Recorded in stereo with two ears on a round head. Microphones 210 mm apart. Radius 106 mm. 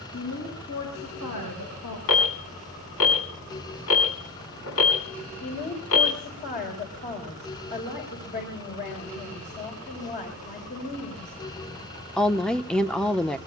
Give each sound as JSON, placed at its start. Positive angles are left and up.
{"t": 0.1, "sound": "a woman speaking", "side_deg": 80, "distance_m": 6.0}
{"t": 2.1, "sound": "an alarm", "side_deg": 65, "distance_m": 8.0}
{"t": 5.4, "sound": "a woman speaking", "side_deg": 40, "distance_m": 4.5}
{"t": 12.2, "sound": "a woman speaking", "side_deg": 5, "distance_m": 0.8}